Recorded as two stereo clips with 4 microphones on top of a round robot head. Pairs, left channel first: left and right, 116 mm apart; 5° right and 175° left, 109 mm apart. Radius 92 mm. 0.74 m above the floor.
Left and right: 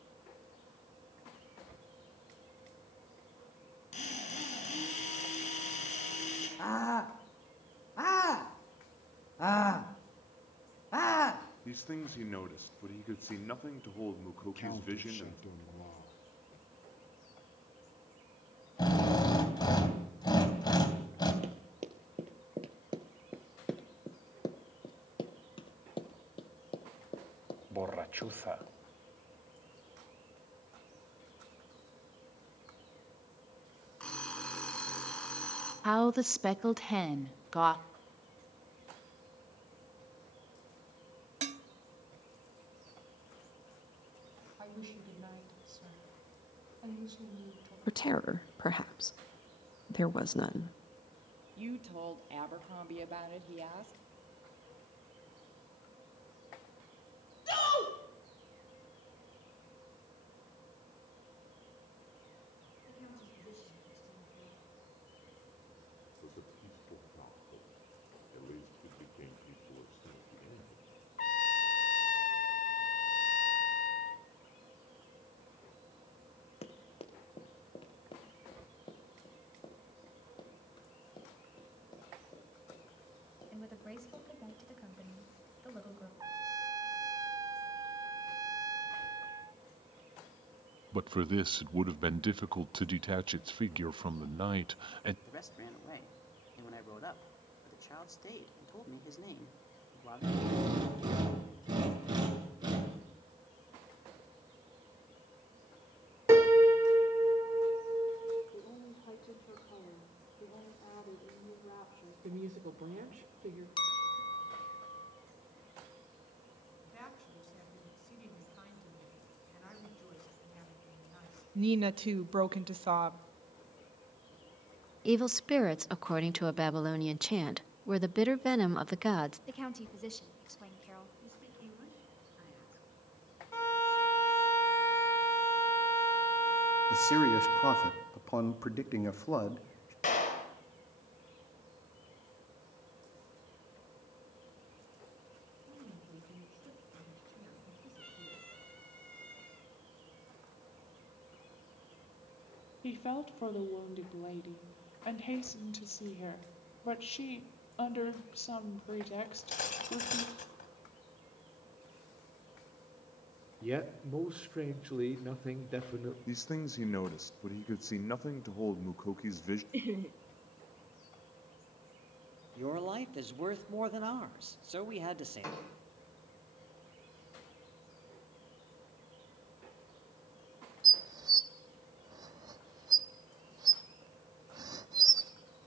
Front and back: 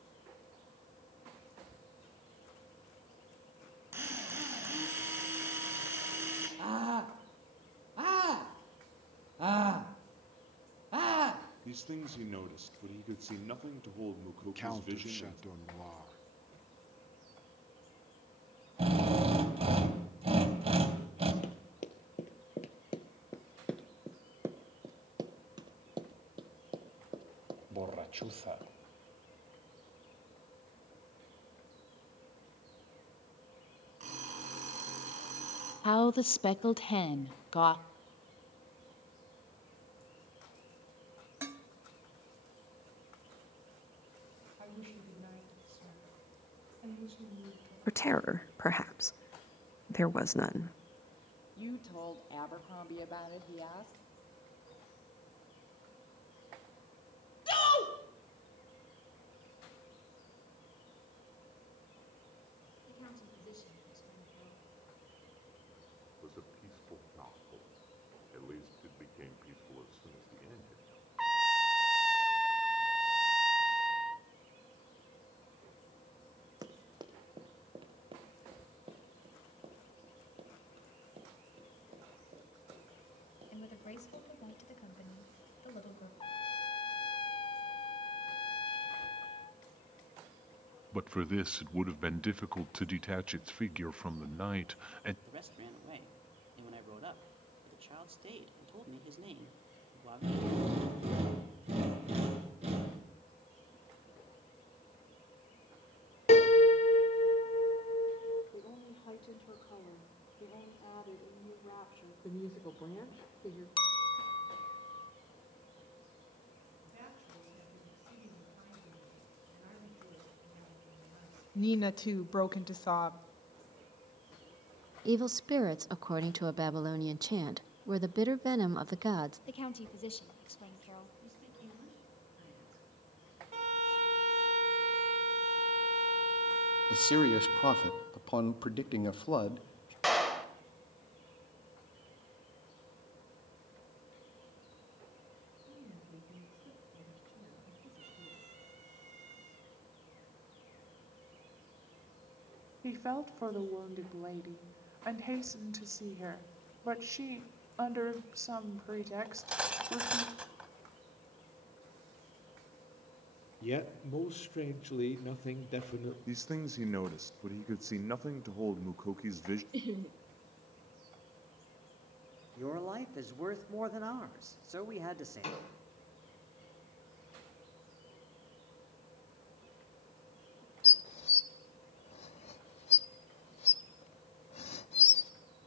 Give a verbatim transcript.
Ah! Ah! Ah! Ah! These things he noticed, but he could see nothing to hold Mukoki's Count vision. Chateau Noir. Borrachuza. How the Speckled Hen Got I wish you good night, sir. I wish you would. For terror, perhaps. There was none. You told Abercrombie about it, he asked. Was a peaceful novel. At least it became peaceful as soon as the end hit. And with a graceful goodnight to the company, the little girl. But for this, it would have been difficult to detach its figure from the night, and the rest ran away. And when I rode up, the child stayed and told me his name. It only heightened her color. It only added a new rapture. The musical branch figured. Bachelors have been exceedingly kind to me, and I rejoiced in having been nice. Nina, too, broke into sob. Evil spirits, according to a Babylonian chant, were the bitter venom of the gods. The county physician, explained Carol. You speak English? I asked. The serious prophet, upon predicting a flood, he felt for the wounded lady and hastened to see her, but she, under some pretext, refused. Yet, most strangely, nothing definite. These things he noticed, but he could see nothing to hold Mukoki's vision. Your life is worth more than ours, so we had to save it.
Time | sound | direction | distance
3.9 | a drill | 105° left | 8 m
6.6 | a scream | 155° left | 1.6 m
11.7 | a man speaking | 160° left | 1.6 m
14.4 | a man speaking | 80° left | 1.4 m
18.8 | a drill | 145° left | 4 m
21.4 | running footsteps | 45° right | 1.5 m
27.7 | a man speaking | 160° right | 1.9 m
34.0 | an alarm clock | 170° left | 6.5 m
35.8 | a woman speaking | 5° right | 0.7 m
41.4 | dishes clattering | 115° right | 0.9 m
44.6 | a woman speaking | 145° right | 5.5 m
47.9 | a woman speaking | 50° left | 0.7 m
51.6 | a woman speaking | 60° right | 1.4 m
57.5 | a shout | 30° left | 4.5 m
62.9 | a woman speaking | 45° left | 10 m
66.0 | a man speaking | 90° left | 2.5 m
71.2 | a trumpet | 90° left | 0.8 m
76.6 | running footsteps | 120° left | 2.5 m
83.5 | a woman speaking | straight ahead | 5 m
86.2 | a trumpet | 35° right | 0.7 m
90.9 | a man speaking | 110° right | 0.5 m
95.2 | a man speaking | 150° left | 2.5 m
100.2 | a drill | 145° right | 9 m
106.3 | a piano | 20° right | 2.5 m
108.5 | a woman speaking | 30° left | 2.5 m
112.2 | a woman speaking | 80° right | 2.5 m
113.8 | a clink | 30° left | 2 m
116.8 | a woman speaking | 175° left | 9 m
121.5 | a woman speaking | 55° right | 0.7 m
125.0 | a woman speaking | 170° right | 0.6 m
129.5 | a woman speaking | straight ahead | 1.4 m
131.2 | a woman speaking | 165° right | 9.5 m
133.5 | a violin | 160° left | 2.5 m
136.9 | a man speaking | 25° left | 1.4 m
140.0 | a clap | 85° left | 4 m
145.7 | a woman speaking | 150° right | 8.5 m
147.9 | a cat meowing | 170° left | 5.5 m
152.8 | a woman speaking | 115° left | 2 m
159.2 | cutlery clinking | 95° left | 2.5 m
163.6 | a man speaking | 10° right | 1.9 m
166.3 | a man speaking | 135° left | 0.9 m
169.7 | laughter | 155° right | 0.8 m
172.6 | a man speaking | 120° right | 1.5 m
175.4 | a gunshot | 20° left | 7 m
180.8 | dishes clattering | 30° right | 0.8 m